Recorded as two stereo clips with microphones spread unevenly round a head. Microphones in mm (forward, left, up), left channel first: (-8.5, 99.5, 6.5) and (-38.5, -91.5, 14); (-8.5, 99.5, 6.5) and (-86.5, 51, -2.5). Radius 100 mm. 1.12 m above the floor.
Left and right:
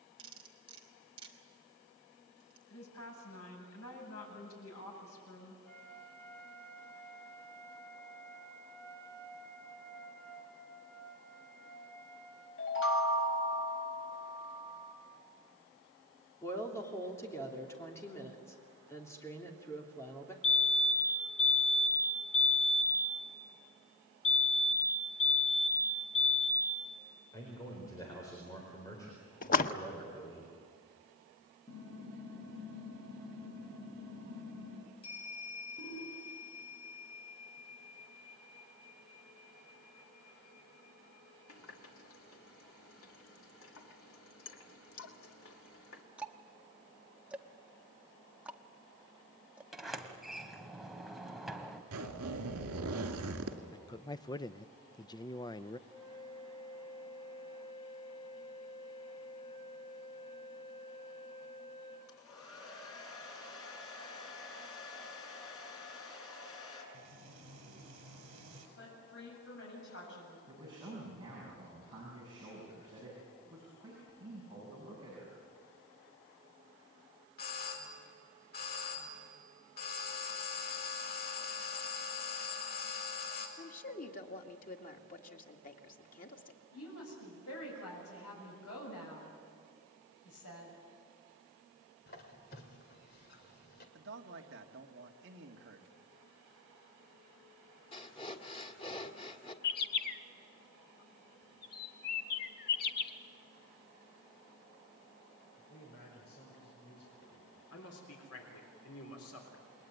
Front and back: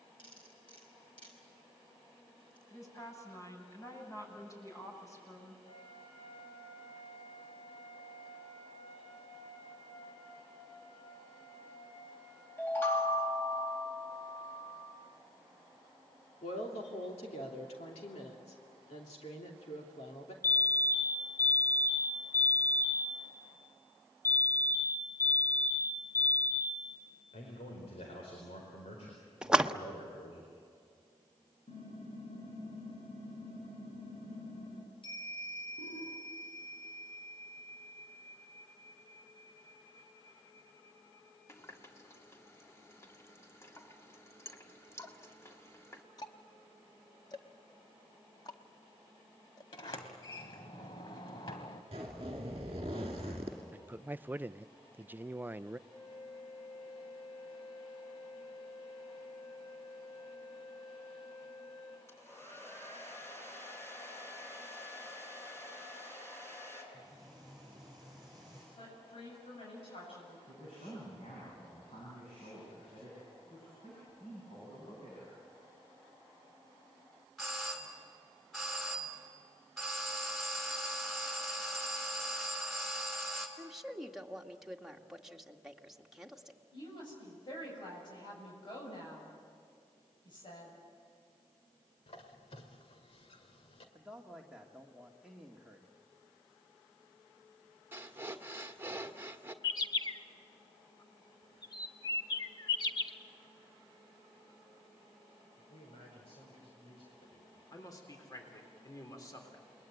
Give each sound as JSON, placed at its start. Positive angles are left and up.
{"t": 0.2, "sound": "cutlery clinking", "azimuth_deg": -35, "distance_m": 2.5}
{"t": 2.7, "sound": "a woman speaking", "azimuth_deg": 85, "distance_m": 8.5}
{"t": 5.6, "sound": "a flute", "azimuth_deg": 0, "distance_m": 3.0}
{"t": 12.6, "sound": "a chime", "azimuth_deg": 100, "distance_m": 2.5}
{"t": 16.4, "sound": "a woman speaking", "azimuth_deg": 5, "distance_m": 3.0}
{"t": 20.4, "sound": "a fire alarm", "azimuth_deg": 90, "distance_m": 5.5}
{"t": 27.3, "sound": "a man speaking", "azimuth_deg": 5, "distance_m": 4.5}
{"t": 29.4, "sound": "a splash", "azimuth_deg": 130, "distance_m": 1.1}
{"t": 31.7, "sound": "typing on a keyboard", "azimuth_deg": 10, "distance_m": 7.5}
{"t": 35.0, "sound": "a bell", "azimuth_deg": 60, "distance_m": 7.0}
{"t": 41.5, "sound": "a running tap", "azimuth_deg": 95, "distance_m": 2.0}
{"t": 46.2, "sound": "ticking", "azimuth_deg": -20, "distance_m": 0.8}
{"t": 49.7, "sound": "a sliding door", "azimuth_deg": -10, "distance_m": 1.7}
{"t": 51.9, "sound": "a zipper", "azimuth_deg": -90, "distance_m": 2.5}
{"t": 53.7, "sound": "a man speaking", "azimuth_deg": 145, "distance_m": 0.6}
{"t": 55.9, "sound": "a flute", "azimuth_deg": 10, "distance_m": 5.0}
{"t": 62.1, "sound": "a hair dryer", "azimuth_deg": 95, "distance_m": 8.5}
{"t": 66.9, "sound": "frying", "azimuth_deg": -75, "distance_m": 6.0}
{"t": 68.8, "sound": "a woman speaking", "azimuth_deg": 45, "distance_m": 8.0}
{"t": 70.5, "sound": "a man speaking", "azimuth_deg": -30, "distance_m": 6.5}
{"t": 77.4, "sound": "a doorbell", "azimuth_deg": 120, "distance_m": 5.0}
{"t": 83.6, "sound": "a woman speaking", "azimuth_deg": 125, "distance_m": 2.5}
{"t": 86.7, "sound": "a woman speaking", "azimuth_deg": 65, "distance_m": 7.0}
{"t": 92.1, "sound": "a squeak", "azimuth_deg": 35, "distance_m": 2.0}
{"t": 94.0, "sound": "a man speaking", "azimuth_deg": -60, "distance_m": 1.8}
{"t": 97.9, "sound": "breathing", "azimuth_deg": 145, "distance_m": 1.5}
{"t": 99.6, "sound": "a bird", "azimuth_deg": 45, "distance_m": 1.0}
{"t": 105.6, "sound": "a man speaking", "azimuth_deg": 35, "distance_m": 5.0}
{"t": 107.7, "sound": "a man speaking", "azimuth_deg": 80, "distance_m": 3.5}